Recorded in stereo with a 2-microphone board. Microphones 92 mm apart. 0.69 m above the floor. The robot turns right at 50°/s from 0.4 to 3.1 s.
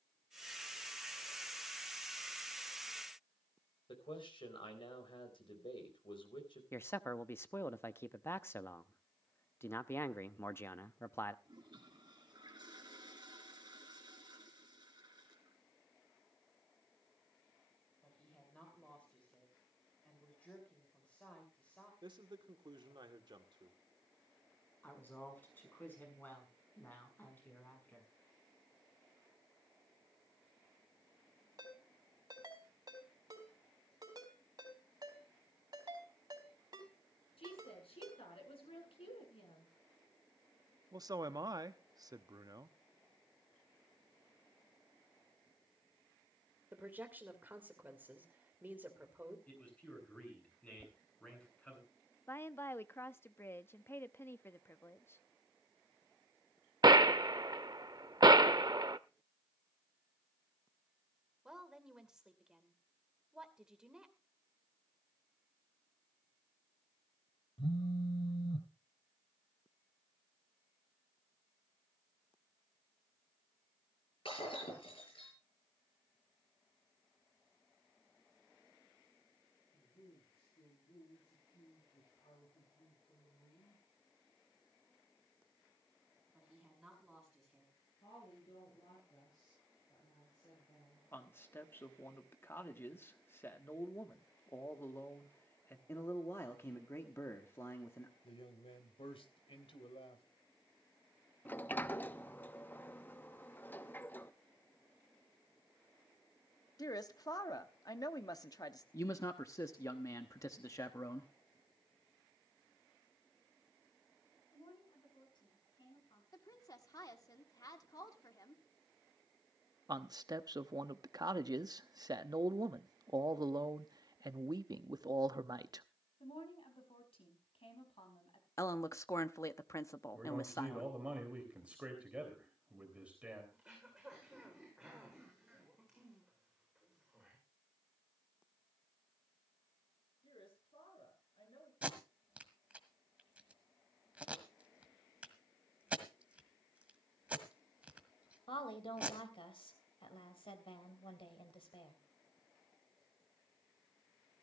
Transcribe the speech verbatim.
The question I now had to debate was which of... Your supper will be spoiled if I keep it back so long. Do not be angry, Morgiana replied. But he had not lost his head, and was jerking from side to side. This is the conclusion I have jumped to. I resolved to quiz him well, now and hereafter. She said she thought it was real cute of him. Well, so am I, said Bruno. The projection of consequences means a proposed... It was pure greed, nay, rank covet. By and by we crossed a bridge and paid a penny for the privilege. Well, then you went to sleep again. What did you do next? But he had not lost his head. Polly don't like us, Bernard said then. On the steps of one of the cottages sat an old woman, all alone. And in a little while came a great bird flying with an... The young man burst into a laugh. Dearest Clara, I know we mustn't try to... You must not persist, young man, protested the chaperone. The morning of the fourteenth came upon... The Princess Hyacinth had called for him. On the steps of one of the cottages sat an old woman, all alone and weeping with all her might. The morning of the fourteenth came upon them at... Ellen looked scornfully at the principal We're and was silent. We're going to need all the money we can scrape together with this debt. Dearest Clara, I know... Polly don't like us, at last said Van one day in despair.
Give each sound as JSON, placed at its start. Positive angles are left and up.
{"t": 3.9, "sound": "a man speaking", "side_deg": 65, "distance_m": 4.0}
{"t": 6.7, "sound": "a man speaking", "side_deg": 25, "distance_m": 0.6}
{"t": 11.4, "sound": "a toilet flushing", "side_deg": -50, "distance_m": 2.0}
{"t": 18.0, "sound": "a woman speaking", "side_deg": 15, "distance_m": 3.5}
{"t": 22.0, "sound": "a man speaking", "side_deg": -55, "distance_m": 1.7}
{"t": 24.8, "sound": "a woman speaking", "side_deg": 20, "distance_m": 6.5}
{"t": 31.6, "sound": "a ringtone", "side_deg": -45, "distance_m": 4.0}
{"t": 37.4, "sound": "a woman speaking", "side_deg": 85, "distance_m": 7.5}
{"t": 40.9, "sound": "a man speaking", "side_deg": -45, "distance_m": 0.7}
{"t": 46.7, "sound": "a man speaking", "side_deg": -20, "distance_m": 2.5}
{"t": 49.5, "sound": "a man speaking", "side_deg": 15, "distance_m": 8.0}
{"t": 50.8, "sound": "knocking", "side_deg": -15, "distance_m": 0.6}
{"t": 52.3, "sound": "a woman speaking", "side_deg": 25, "distance_m": 0.5}
{"t": 56.8, "sound": "a gunshot", "side_deg": -45, "distance_m": 0.5}
{"t": 61.5, "sound": "a woman speaking", "side_deg": -5, "distance_m": 2.5}
{"t": 67.6, "sound": "a phone buzzing", "side_deg": 80, "distance_m": 1.0}
{"t": 74.2, "sound": "breaking glass", "side_deg": 75, "distance_m": 7.5}
{"t": 79.7, "sound": "a man speaking", "side_deg": 75, "distance_m": 9.5}
{"t": 86.3, "sound": "a woman speaking", "side_deg": 0, "distance_m": 7.0}
{"t": 88.0, "sound": "a woman speaking", "side_deg": 45, "distance_m": 8.0}
{"t": 91.1, "sound": "a man speaking", "side_deg": 25, "distance_m": 1.6}
{"t": 95.9, "sound": "a man speaking", "side_deg": 30, "distance_m": 1.4}
{"t": 98.2, "sound": "a man speaking", "side_deg": 80, "distance_m": 2.5}
{"t": 101.5, "sound": "a sliding door", "side_deg": 20, "distance_m": 0.5}
{"t": 106.8, "sound": "a woman speaking", "side_deg": 40, "distance_m": 1.0}
{"t": 108.9, "sound": "a man speaking", "side_deg": 35, "distance_m": 0.8}
{"t": 114.5, "sound": "a woman speaking", "side_deg": 55, "distance_m": 9.5}
{"t": 116.3, "sound": "a woman speaking", "side_deg": 40, "distance_m": 1.6}
{"t": 119.9, "sound": "a man speaking", "side_deg": -45, "distance_m": 0.8}
{"t": 126.2, "sound": "a woman speaking", "side_deg": 85, "distance_m": 4.5}
{"t": 128.6, "sound": "a woman speaking", "side_deg": 30, "distance_m": 0.7}
{"t": 130.2, "sound": "a man speaking", "side_deg": -15, "distance_m": 3.5}
{"t": 133.5, "sound": "throat clearing", "side_deg": -5, "distance_m": 8.0}
{"t": 140.2, "sound": "a woman speaking", "side_deg": 75, "distance_m": 9.5}
{"t": 141.8, "sound": "tape being pulled", "side_deg": -15, "distance_m": 1.6}
{"t": 148.5, "sound": "a woman speaking", "side_deg": 75, "distance_m": 3.0}